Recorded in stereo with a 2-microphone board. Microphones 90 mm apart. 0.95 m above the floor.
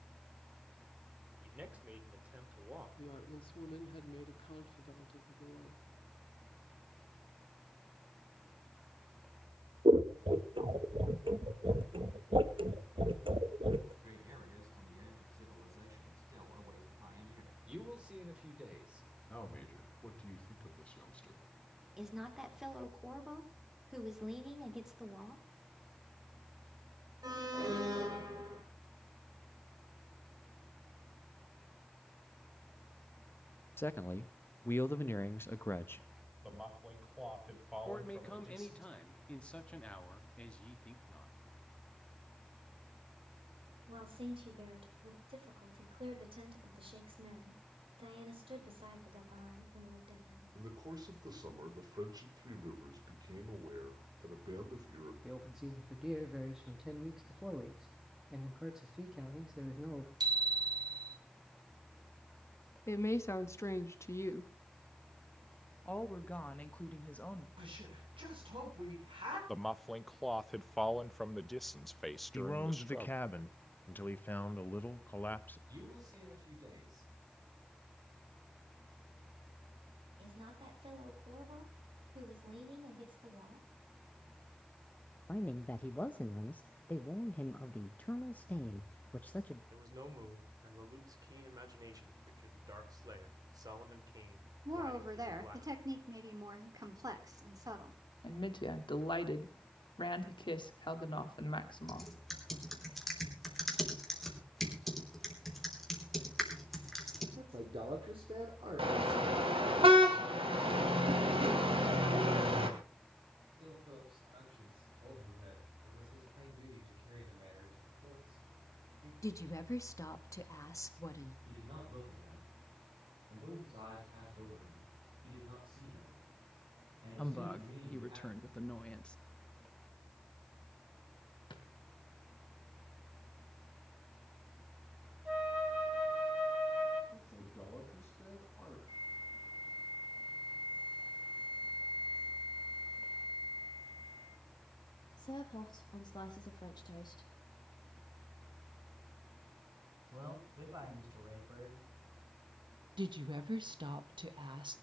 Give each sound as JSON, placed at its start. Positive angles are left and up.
{"t": 1.4, "sound": "a man speaking", "side_deg": -15, "distance_m": 2.5}
{"t": 3.0, "sound": "a woman speaking", "side_deg": 80, "distance_m": 2.0}
{"t": 9.8, "sound": "scissors", "side_deg": -65, "distance_m": 1.0}
{"t": 14.0, "sound": "a man speaking", "side_deg": -40, "distance_m": 8.5}
{"t": 17.7, "sound": "a man speaking", "side_deg": -15, "distance_m": 3.0}
{"t": 19.3, "sound": "a man speaking", "side_deg": 15, "distance_m": 4.0}
{"t": 22.0, "sound": "a woman speaking", "side_deg": -5, "distance_m": 3.5}
{"t": 27.2, "sound": "an alarm", "side_deg": -45, "distance_m": 3.0}
{"t": 33.8, "sound": "a man speaking", "side_deg": 25, "distance_m": 0.9}
{"t": 36.4, "sound": "a man speaking", "side_deg": -5, "distance_m": 5.0}
{"t": 37.9, "sound": "a man speaking", "side_deg": 10, "distance_m": 1.9}
{"t": 43.9, "sound": "a woman speaking", "side_deg": -80, "distance_m": 4.5}
{"t": 50.5, "sound": "a man speaking", "side_deg": -50, "distance_m": 3.5}
{"t": 55.2, "sound": "a man speaking", "side_deg": -5, "distance_m": 1.9}
{"t": 60.2, "sound": "a bicycle bell", "side_deg": -50, "distance_m": 2.5}
{"t": 62.9, "sound": "a woman speaking", "side_deg": 30, "distance_m": 1.4}
{"t": 65.8, "sound": "a woman speaking", "side_deg": 15, "distance_m": 1.5}
{"t": 67.6, "sound": "a woman speaking", "side_deg": -70, "distance_m": 9.5}
{"t": 69.5, "sound": "a man speaking", "side_deg": 0, "distance_m": 0.6}
{"t": 72.3, "sound": "a man speaking", "side_deg": 20, "distance_m": 0.8}
{"t": 75.7, "sound": "a man speaking", "side_deg": -45, "distance_m": 6.0}
{"t": 80.2, "sound": "a woman speaking", "side_deg": -75, "distance_m": 6.5}
{"t": 85.3, "sound": "a man speaking", "side_deg": 20, "distance_m": 0.8}
{"t": 89.7, "sound": "a man speaking", "side_deg": -45, "distance_m": 3.0}
{"t": 94.7, "sound": "a woman speaking", "side_deg": -40, "distance_m": 2.5}
{"t": 98.2, "sound": "a woman speaking", "side_deg": 60, "distance_m": 1.9}
{"t": 101.9, "sound": "typing on a keyboard", "side_deg": 0, "distance_m": 3.5}
{"t": 107.4, "sound": "a man speaking", "side_deg": -75, "distance_m": 2.5}
{"t": 108.8, "sound": "a car horn", "side_deg": -80, "distance_m": 3.0}
{"t": 113.6, "sound": "a man speaking", "side_deg": -65, "distance_m": 6.0}
{"t": 119.2, "sound": "a woman speaking", "side_deg": 35, "distance_m": 1.5}
{"t": 121.5, "sound": "a man speaking", "side_deg": -70, "distance_m": 9.5}
{"t": 127.2, "sound": "a woman speaking", "side_deg": 10, "distance_m": 0.9}
{"t": 131.5, "sound": "a drawer", "side_deg": 65, "distance_m": 2.5}
{"t": 135.2, "sound": "a flute", "side_deg": -15, "distance_m": 5.0}
{"t": 137.1, "sound": "a man speaking", "side_deg": 5, "distance_m": 5.5}
{"t": 138.9, "sound": "a flute", "side_deg": -60, "distance_m": 1.4}
{"t": 145.2, "sound": "a woman speaking", "side_deg": 50, "distance_m": 1.5}
{"t": 150.1, "sound": "a man speaking", "side_deg": -55, "distance_m": 8.5}
{"t": 153.0, "sound": "a woman speaking", "side_deg": -60, "distance_m": 1.4}